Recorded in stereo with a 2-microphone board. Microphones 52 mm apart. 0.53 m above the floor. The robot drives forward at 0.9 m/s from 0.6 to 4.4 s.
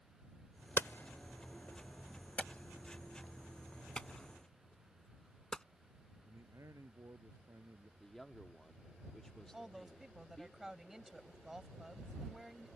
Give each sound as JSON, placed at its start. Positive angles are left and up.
{"t": 0.8, "sound": "hammering", "side_deg": 55}
{"t": 6.2, "sound": "a man speaking", "side_deg": -80}
{"t": 8.0, "sound": "a man speaking", "side_deg": 10}
{"t": 9.5, "sound": "a woman speaking", "side_deg": -10}